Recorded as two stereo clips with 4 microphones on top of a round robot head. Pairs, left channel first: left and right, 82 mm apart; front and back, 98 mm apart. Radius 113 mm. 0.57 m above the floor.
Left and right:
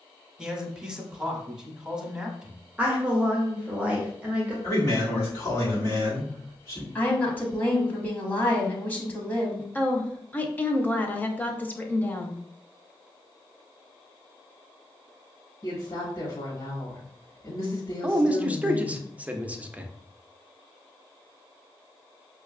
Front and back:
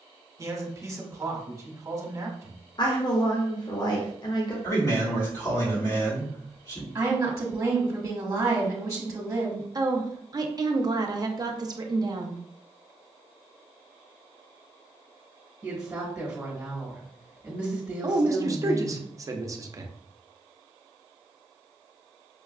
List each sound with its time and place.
0.4 s a man speaking: 165° right, 1.1 m
2.8 s a woman speaking: 20° right, 1.0 m
4.6 s a man speaking: 40° left, 1.8 m
7.0 s a woman speaking: 135° left, 1.3 m
9.8 s a woman speaking: 150° left, 0.9 m
15.6 s a woman speaking: 110° left, 1.5 m
18.0 s a man speaking: 155° right, 0.7 m